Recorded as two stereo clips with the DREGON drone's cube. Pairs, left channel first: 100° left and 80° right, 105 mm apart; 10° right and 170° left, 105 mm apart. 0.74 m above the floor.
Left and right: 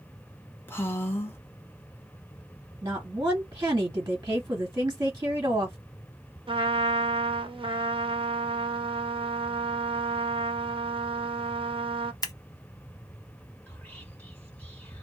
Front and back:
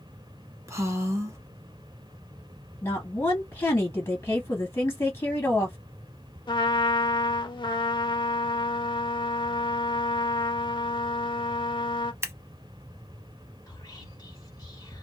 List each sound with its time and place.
0.7 s a woman speaking: 140° left, 0.7 m
2.8 s a woman speaking: 55° right, 1.1 m
6.5 s a trumpet: 50° right, 0.6 m
12.2 s scissors: 125° left, 0.7 m
13.7 s whispering: 35° left, 1.0 m